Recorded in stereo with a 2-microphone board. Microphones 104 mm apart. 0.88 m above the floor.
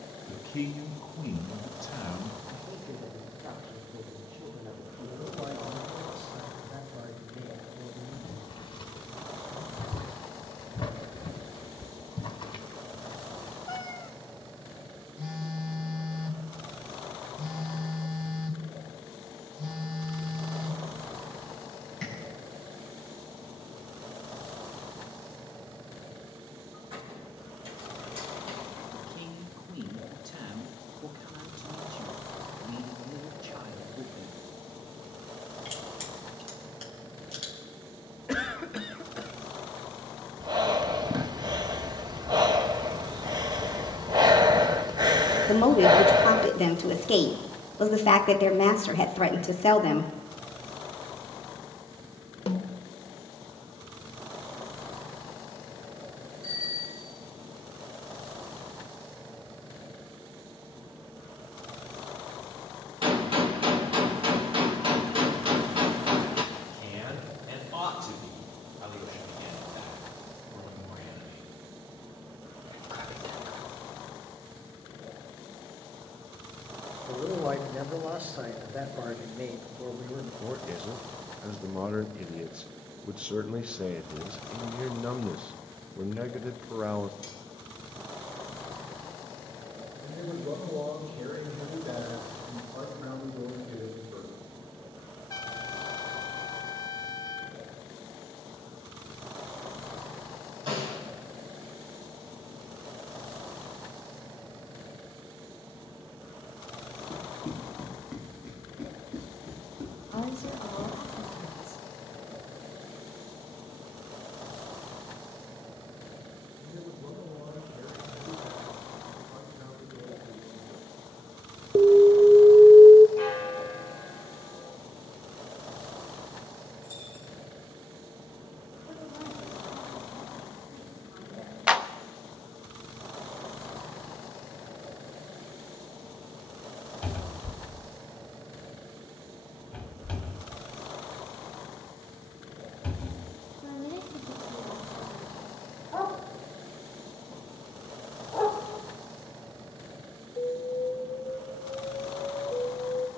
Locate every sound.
0.3 s a man speaking: 30° left (ahead or behind), 1.5 m
2.5 s a woman speaking: 40° right (ahead or behind), 2.5 m
5.0 s a man speaking: 45° right (ahead or behind), 3.5 m
8.1 s boiling: 55° left (ahead or behind), 1.3 m
13.7 s a cat meowing: 40° left (ahead or behind), 0.8 m
15.2 s a phone buzzing: 10° right (ahead or behind), 1.2 m
22.0 s tapping: 5° left (ahead or behind), 8.5 m
26.7 s a squeak: 65° right (ahead or behind), 4 m
28.9 s a man speaking: 45° right (ahead or behind), 1.4 m
35.6 s crushing: 80° right, 3 m
38.3 s a cough: 5° right (ahead or behind), 1.1 m
40.4 s breathing: 45° right (ahead or behind), 0.5 m
45.5 s a woman speaking: 75° left (ahead or behind), 1.3 m
52.5 s a snare drum: 65° left (ahead or behind), 1.1 m
56.4 s a bicycle bell: 55° right (ahead or behind), 9.5 m
63.0 s a gunshot: 60° right (ahead or behind), 1.7 m
66.5 s a man speaking: 40° right (ahead or behind), 6 m
72.7 s whispering: 55° right (ahead or behind), 3 m
77.1 s a man speaking: 15° right (ahead or behind), 1.5 m
80.4 s a man speaking: 10° right (ahead or behind), 0.7 m
87.2 s cutlery clinking: 40° left (ahead or behind), 1.4 m
90.0 s a man speaking: 60° right (ahead or behind), 9 m
95.3 s a trumpet: 35° left (ahead or behind), 0.7 m
100.7 s a snare drum: 55° right (ahead or behind), 7.5 m
107.1 s running footsteps: 20° left (ahead or behind), 3.5 m; by 111.1 s 40° right (ahead or behind), 7 m
110.1 s a woman speaking: 70° left (ahead or behind), 1.6 m
116.6 s a man speaking: 50° right (ahead or behind), 7.5 m
121.8 s an alarm: 40° right (ahead or behind), 1.0 m
123.2 s a bell: 20° left (ahead or behind), 5 m
126.8 s keys jangling: 25° right (ahead or behind), 8 m
128.9 s a woman speaking: 20° right (ahead or behind), 7 m
131.7 s a clap: 10° right (ahead or behind), 0.6 m
137.0 s a cupboard door: 10° left (ahead or behind), 1.2 m
143.6 s a woman speaking: 40° left (ahead or behind), 6.5 m
145.9 s a dog barking: 10° left (ahead or behind), 2.5 m
150.4 s an alarm: 50° left (ahead or behind), 2.5 m